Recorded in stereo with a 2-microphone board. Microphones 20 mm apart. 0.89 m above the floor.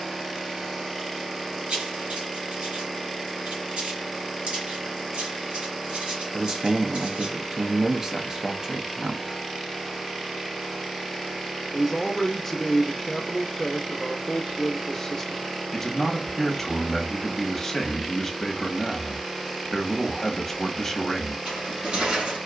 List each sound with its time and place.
1.7 s writing: 65° right (ahead or behind), 1.8 m
6.3 s a man speaking: 25° right (ahead or behind), 0.6 m
11.7 s a man speaking: 20° left (ahead or behind), 0.7 m
15.7 s a man speaking: 20° left (ahead or behind), 1.1 m
21.4 s cutlery clinking: 75° right (ahead or behind), 2 m